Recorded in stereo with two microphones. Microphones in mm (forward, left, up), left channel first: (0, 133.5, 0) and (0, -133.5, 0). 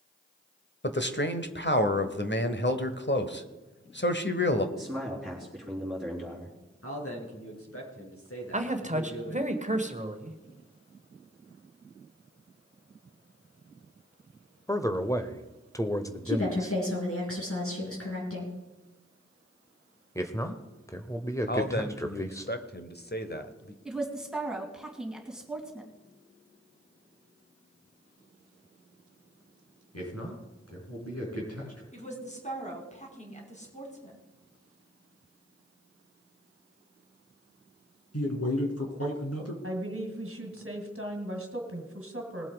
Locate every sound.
0.8 s a man speaking: 45° left (ahead or behind), 1.2 m
4.8 s a man speaking: centre (ahead or behind), 4.5 m
6.8 s a man speaking: 55° left (ahead or behind), 5 m
8.5 s a man speaking: 25° right (ahead or behind), 1.4 m
14.7 s a man speaking: 15° left (ahead or behind), 0.9 m
16.2 s a woman speaking: 55° left (ahead or behind), 4.5 m
20.1 s a man speaking: 10° left (ahead or behind), 0.9 m
21.5 s a man speaking: 40° left (ahead or behind), 1.1 m
23.9 s a woman speaking: centre (ahead or behind), 2.5 m
29.9 s a man speaking: 65° left (ahead or behind), 4.5 m
31.9 s a woman speaking: 25° left (ahead or behind), 3.5 m
38.1 s a man speaking: 65° left (ahead or behind), 3.5 m
39.6 s a woman speaking: 50° right (ahead or behind), 2 m